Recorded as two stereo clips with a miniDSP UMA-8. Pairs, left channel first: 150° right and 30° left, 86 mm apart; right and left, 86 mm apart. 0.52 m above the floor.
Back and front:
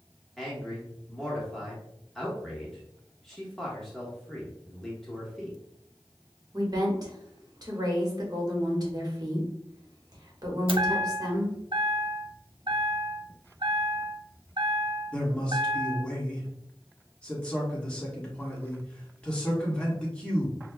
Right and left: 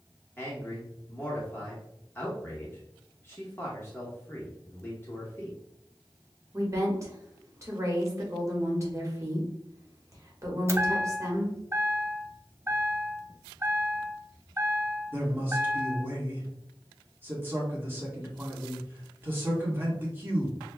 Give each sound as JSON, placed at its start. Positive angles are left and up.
{"t": 0.4, "sound": "a man speaking", "azimuth_deg": -70, "distance_m": 1.0}
{"t": 6.5, "sound": "a woman speaking", "azimuth_deg": 50, "distance_m": 1.2}
{"t": 10.7, "sound": "a chime", "azimuth_deg": 30, "distance_m": 0.5}
{"t": 15.1, "sound": "a man speaking", "azimuth_deg": 140, "distance_m": 1.2}